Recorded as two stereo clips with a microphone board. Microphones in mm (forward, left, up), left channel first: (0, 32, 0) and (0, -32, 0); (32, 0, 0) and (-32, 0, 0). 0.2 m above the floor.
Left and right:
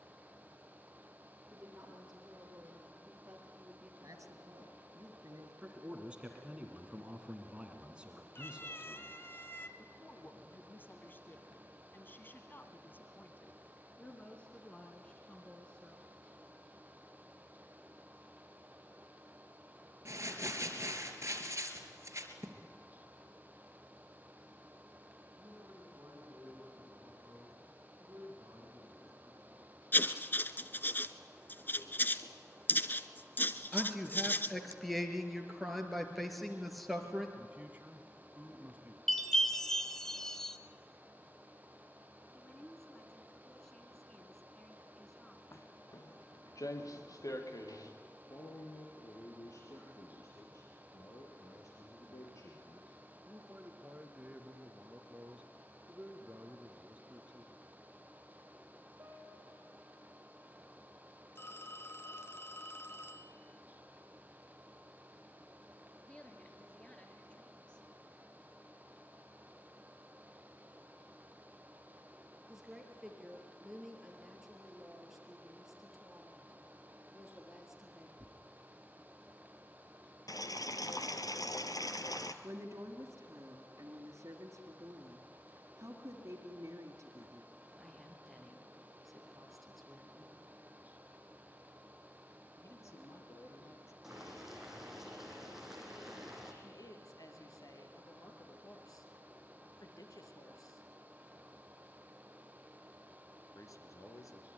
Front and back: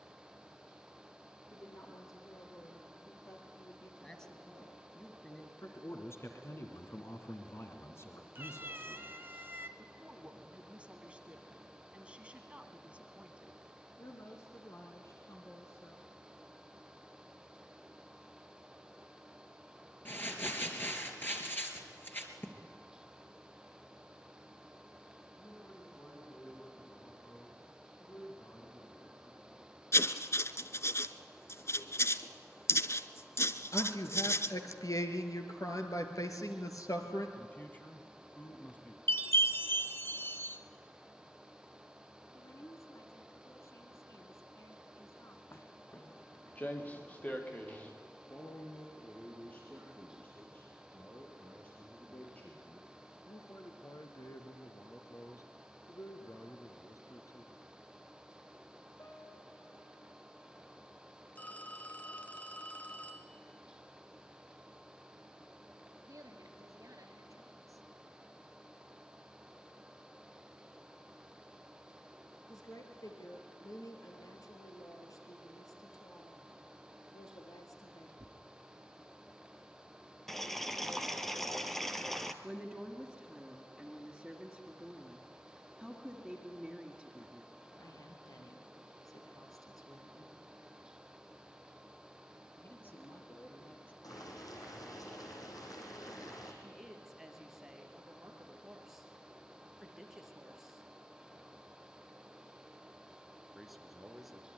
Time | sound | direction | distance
1.5 | a woman speaking | 20° right | 6 m
4.0 | a man speaking | 75° right | 3.5 m
5.6 | a man speaking | 25° right | 2.5 m
8.3 | a cat meowing | 135° left | 1.2 m
9.8 | a woman speaking | 120° left | 2 m
14.0 | a woman speaking | 20° left | 2.0 m
20.1 | crumpling | 55° right | 3 m
25.4 | a man speaking | 50° right | 9.5 m
29.9 | writing | 35° left | 0.9 m
33.7 | a man speaking | straight ahead | 3 m
37.4 | a man speaking | 40° right | 2 m
39.1 | a chime | 15° left | 1.1 m
42.3 | a woman speaking | 5° left | 2.5 m
45.5 | footsteps | 45° left | 1.0 m
48.3 | a man speaking | 60° left | 4 m
53.3 | a man speaking | 20° right | 3 m
59.0 | a piano | 40° right | 8 m
61.4 | a phone ringing | 55° left | 1.2 m
66.0 | a woman speaking | 160° left | 3 m
72.5 | a woman speaking | 10° right | 4 m
78.2 | tearing paper | 155° right | 1.7 m
80.3 | boiling | 85° left | 1.4 m
82.4 | a woman speaking | 95° right | 2 m
87.8 | a woman speaking | straight ahead | 4.5 m
92.6 | a man speaking | 55° left | 5 m
94.0 | boiling | 5° right | 5 m
96.6 | a woman speaking | 100° left | 3.5 m
103.5 | a man speaking | 95° left | 2.5 m